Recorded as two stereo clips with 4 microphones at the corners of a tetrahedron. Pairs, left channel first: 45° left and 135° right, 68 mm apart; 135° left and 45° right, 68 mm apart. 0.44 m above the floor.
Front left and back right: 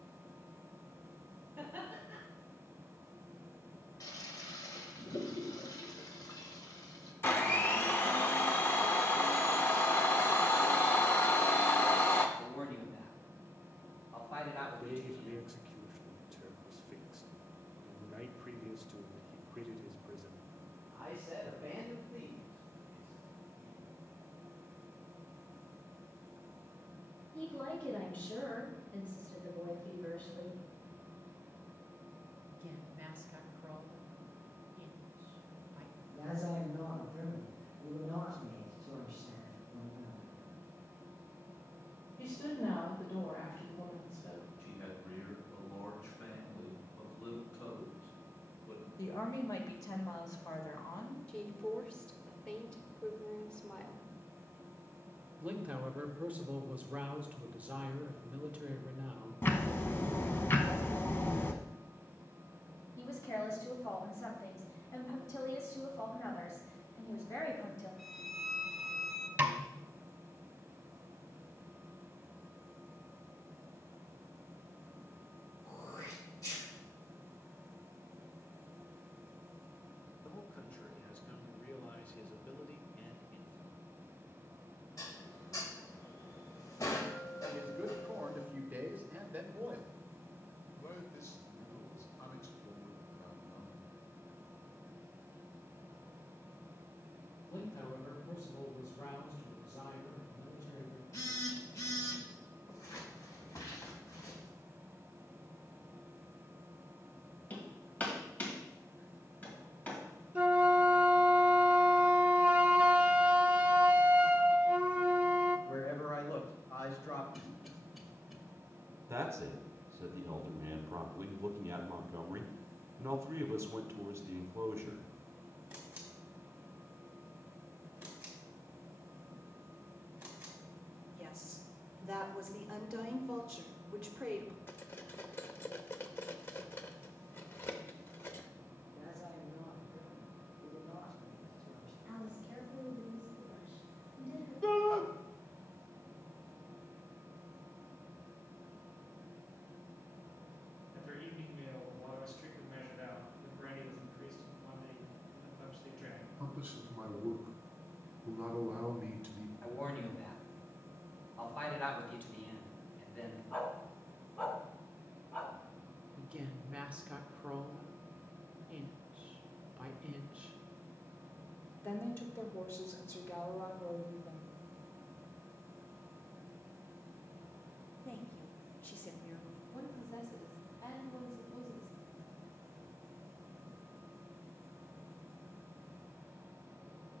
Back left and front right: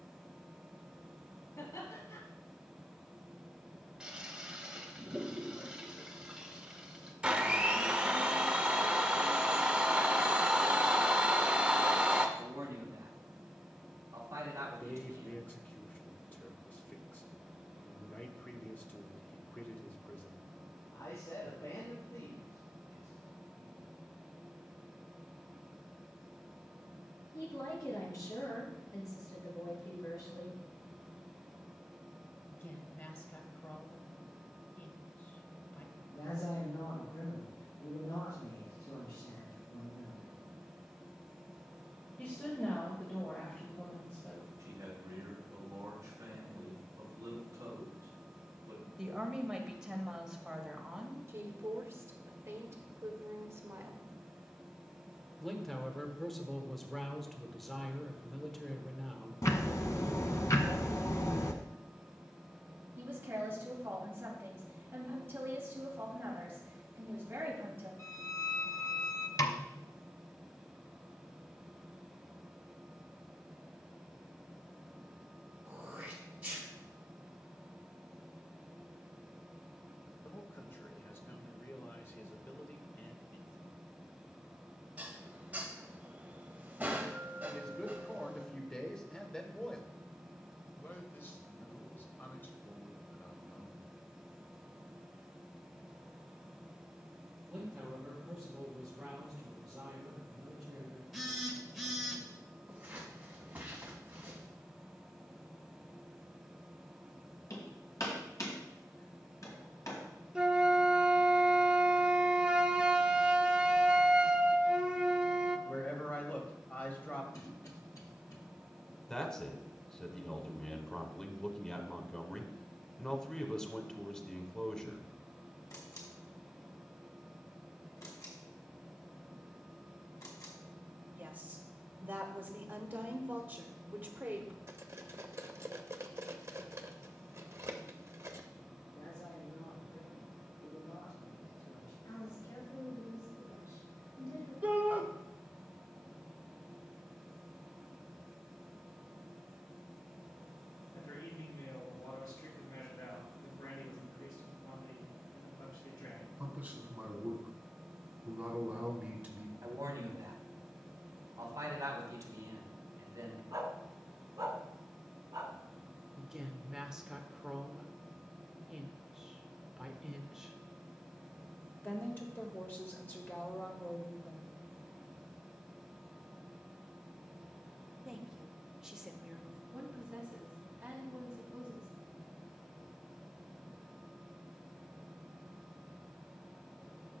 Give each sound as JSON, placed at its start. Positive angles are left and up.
{"t": 1.6, "sound": "laughter", "azimuth_deg": 165, "distance_m": 3.5}
{"t": 4.0, "sound": "a toilet flushing", "azimuth_deg": 30, "distance_m": 1.2}
{"t": 7.2, "sound": "a blender", "azimuth_deg": 15, "distance_m": 0.9}
{"t": 12.4, "sound": "a man speaking", "azimuth_deg": -5, "distance_m": 3.0}
{"t": 14.7, "sound": "a man speaking", "azimuth_deg": 150, "distance_m": 1.1}
{"t": 20.9, "sound": "a man speaking", "azimuth_deg": 165, "distance_m": 4.5}
{"t": 27.3, "sound": "a woman speaking", "azimuth_deg": 110, "distance_m": 5.0}
{"t": 32.5, "sound": "a woman speaking", "azimuth_deg": 175, "distance_m": 1.7}
{"t": 36.1, "sound": "a man speaking", "azimuth_deg": 130, "distance_m": 4.5}
{"t": 42.2, "sound": "a woman speaking", "azimuth_deg": 75, "distance_m": 2.0}
{"t": 44.6, "sound": "a man speaking", "azimuth_deg": 0, "distance_m": 4.0}
{"t": 49.0, "sound": "a woman speaking", "azimuth_deg": 35, "distance_m": 1.4}
{"t": 51.3, "sound": "a woman speaking", "azimuth_deg": -30, "distance_m": 1.4}
{"t": 55.4, "sound": "a man speaking", "azimuth_deg": -140, "distance_m": 1.1}
{"t": 59.4, "sound": "ticking", "azimuth_deg": 100, "distance_m": 0.8}
{"t": 63.0, "sound": "a woman speaking", "azimuth_deg": 10, "distance_m": 2.0}
{"t": 68.0, "sound": "a violin", "azimuth_deg": 130, "distance_m": 0.8}
{"t": 69.4, "sound": "a snare drum", "azimuth_deg": 160, "distance_m": 0.8}
{"t": 75.7, "sound": "throat clearing", "azimuth_deg": 25, "distance_m": 3.5}
{"t": 80.2, "sound": "a man speaking", "azimuth_deg": 100, "distance_m": 1.1}
{"t": 85.0, "sound": "dishes clattering", "azimuth_deg": 15, "distance_m": 1.2}
{"t": 87.5, "sound": "a man speaking", "azimuth_deg": -160, "distance_m": 1.2}
{"t": 90.7, "sound": "a man speaking", "azimuth_deg": 80, "distance_m": 1.5}
{"t": 97.5, "sound": "a man speaking", "azimuth_deg": 35, "distance_m": 3.5}
{"t": 101.1, "sound": "a phone buzzing", "azimuth_deg": 45, "distance_m": 1.6}
{"t": 102.7, "sound": "scissors", "azimuth_deg": 20, "distance_m": 3.0}
{"t": 107.5, "sound": "hammering", "azimuth_deg": 105, "distance_m": 2.0}
{"t": 110.3, "sound": "a flute", "azimuth_deg": -105, "distance_m": 0.5}
{"t": 115.7, "sound": "a man speaking", "azimuth_deg": 75, "distance_m": 1.9}
{"t": 117.3, "sound": "a cough", "azimuth_deg": 135, "distance_m": 2.0}
{"t": 119.1, "sound": "a man speaking", "azimuth_deg": -150, "distance_m": 1.1}
{"t": 125.7, "sound": "a camera shutter", "azimuth_deg": 155, "distance_m": 2.5}
{"t": 131.2, "sound": "a woman speaking", "azimuth_deg": -65, "distance_m": 1.1}
{"t": 134.7, "sound": "cutlery clinking", "azimuth_deg": -10, "distance_m": 0.7}
{"t": 138.9, "sound": "a man speaking", "azimuth_deg": 120, "distance_m": 5.0}
{"t": 142.1, "sound": "a woman speaking", "azimuth_deg": 150, "distance_m": 4.5}
{"t": 144.6, "sound": "a shout", "azimuth_deg": -25, "distance_m": 1.2}
{"t": 150.9, "sound": "a man speaking", "azimuth_deg": 120, "distance_m": 5.0}
{"t": 156.4, "sound": "a man speaking", "azimuth_deg": -85, "distance_m": 1.2}
{"t": 159.6, "sound": "a man speaking", "azimuth_deg": -20, "distance_m": 2.5}
{"t": 163.5, "sound": "a dog barking", "azimuth_deg": -20, "distance_m": 1.8}
{"t": 166.2, "sound": "a woman speaking", "azimuth_deg": -110, "distance_m": 1.0}
{"t": 171.8, "sound": "a woman speaking", "azimuth_deg": 85, "distance_m": 1.7}
{"t": 178.1, "sound": "a woman speaking", "azimuth_deg": 25, "distance_m": 0.9}
{"t": 179.7, "sound": "a woman speaking", "azimuth_deg": 25, "distance_m": 2.5}